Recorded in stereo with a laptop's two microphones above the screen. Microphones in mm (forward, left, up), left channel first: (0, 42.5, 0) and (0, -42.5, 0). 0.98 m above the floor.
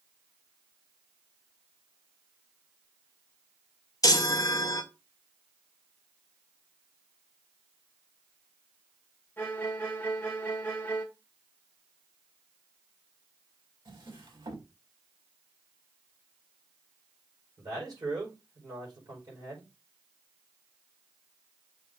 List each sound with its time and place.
4.0 s a chime: 45° left (ahead or behind), 1.3 m
9.4 s a violin: 20° left (ahead or behind), 1.6 m
13.8 s a drawer: 80° right, 3.5 m
17.6 s a man speaking: 50° right (ahead or behind), 5 m